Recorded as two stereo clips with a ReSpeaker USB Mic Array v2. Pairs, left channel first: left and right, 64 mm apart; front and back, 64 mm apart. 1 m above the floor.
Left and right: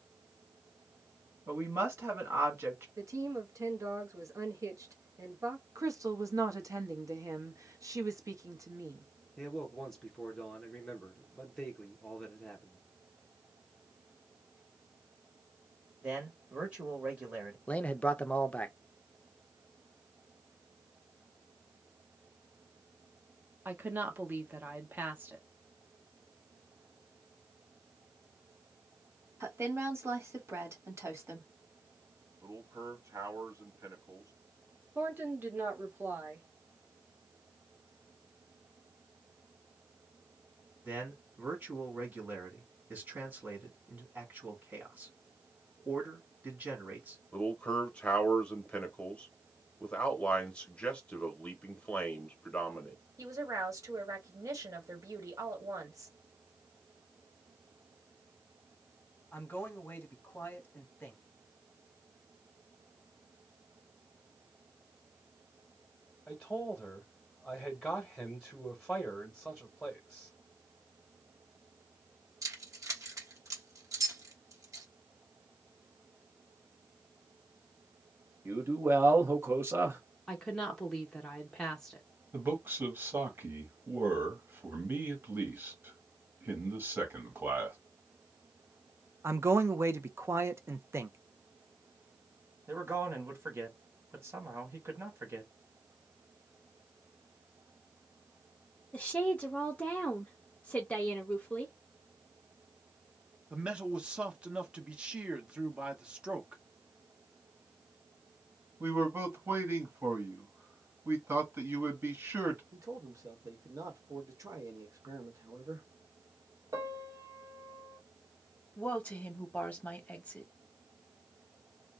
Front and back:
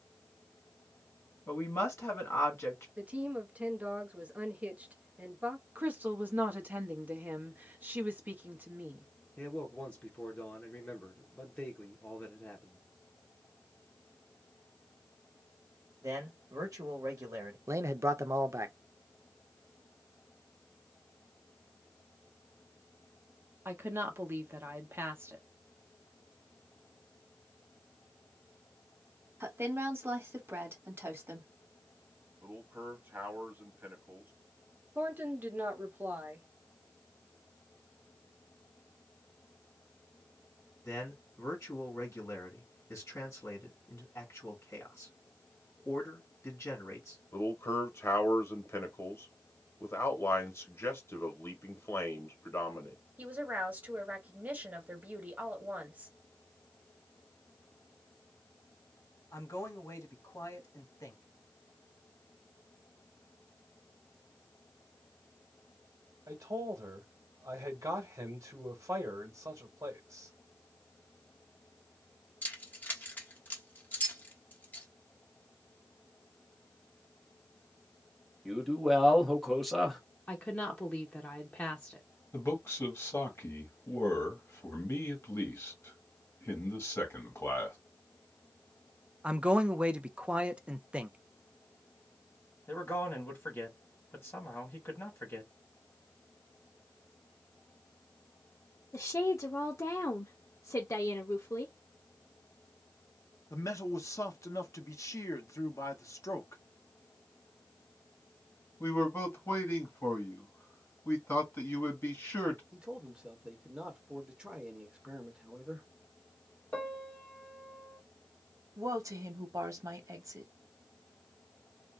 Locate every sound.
1.5 s a woman speaking: 45° right, 1.5 m
3.0 s a woman speaking: 115° right, 0.8 m
5.8 s a woman speaking: 120° right, 0.8 m
9.4 s a man speaking: 20° left, 0.8 m
16.0 s a man speaking: 155° right, 1.0 m
17.7 s a man speaking: 155° left, 0.5 m
23.6 s a woman speaking: 140° right, 0.9 m
29.4 s a woman speaking: 130° right, 1.3 m
32.4 s a man speaking: 120° right, 1.5 m
35.0 s a woman speaking: 135° right, 1.2 m
40.9 s a man speaking: 35° right, 1.6 m
47.3 s a man speaking: 25° left, 1.2 m
53.2 s a woman speaking: 115° right, 1.4 m
59.3 s a man speaking: 30° left, 1.1 m
66.3 s a man speaking: 175° left, 1.0 m
72.4 s keys jangling: 60° right, 1.0 m
78.5 s a man speaking: 85° right, 0.9 m
80.3 s a woman speaking: 20° left, 0.8 m
82.3 s a man speaking: 40° right, 1.6 m
89.2 s a man speaking: 115° right, 0.5 m
92.7 s a man speaking: 45° right, 1.5 m
98.9 s a woman speaking: 30° left, 0.7 m
103.5 s a man speaking: 20° right, 0.9 m
108.8 s a man speaking: 45° right, 1.7 m
112.7 s a man speaking: 105° right, 1.2 m
116.7 s a piano: 60° right, 0.9 m
118.8 s a woman speaking: 155° left, 0.9 m